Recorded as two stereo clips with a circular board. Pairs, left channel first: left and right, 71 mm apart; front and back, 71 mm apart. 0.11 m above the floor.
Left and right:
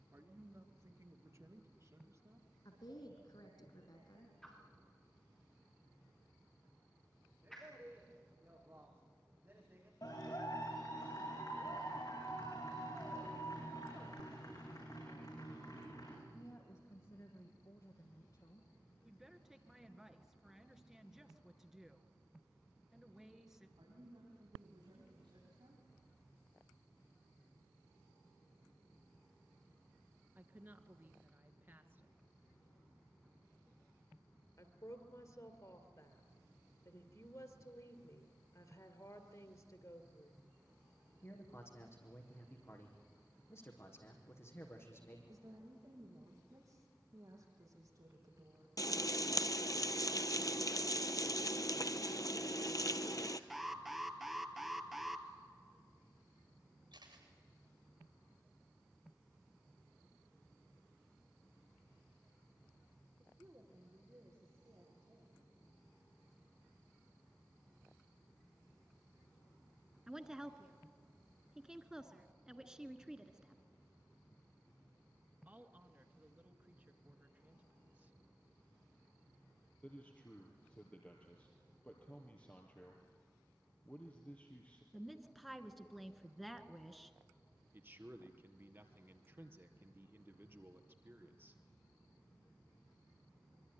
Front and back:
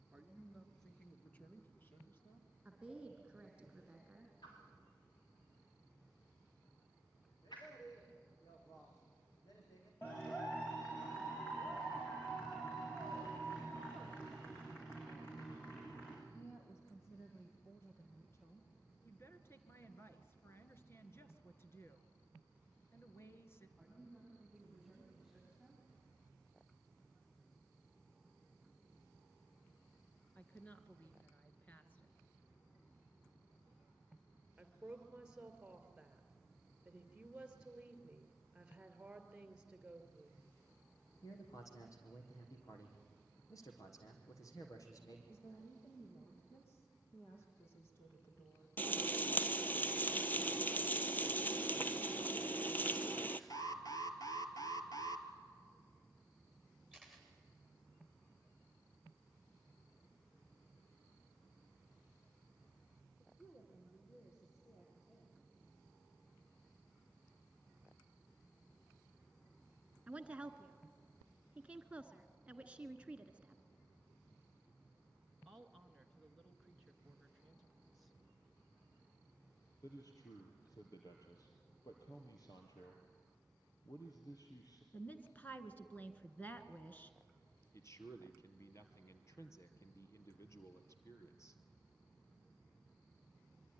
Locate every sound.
0.1 s a man speaking: 110° right, 1.9 m; by 2.5 s 50° right, 3 m
2.6 s a woman speaking: 100° left, 4.5 m
4.4 s a whoosh: 5° left, 8 m
7.4 s a man speaking: 30° right, 7.5 m
10.0 s a clap: 60° left, 9 m
16.3 s a woman speaking: 50° left, 4.5 m
19.0 s a woman speaking: 10° right, 1.9 m
23.8 s a man speaking: 95° right, 6.5 m
30.4 s a woman speaking: 55° right, 1.8 m
34.6 s a woman speaking: 105° left, 2.5 m
41.2 s a man speaking: 35° left, 4.5 m
45.3 s a woman speaking: 55° right, 6 m
48.8 s frying: 60° left, 1.0 m
53.5 s an alarm: 5° right, 1.4 m
56.9 s a camera shutter: 85° right, 8.5 m
63.2 s a woman speaking: 45° right, 4 m
70.1 s a woman speaking: 155° right, 1.3 m
75.5 s a woman speaking: 90° right, 1.5 m
79.8 s a man speaking: 20° left, 2.5 m
84.9 s a woman speaking: straight ahead, 1.5 m
87.7 s a man speaking: 40° right, 2.5 m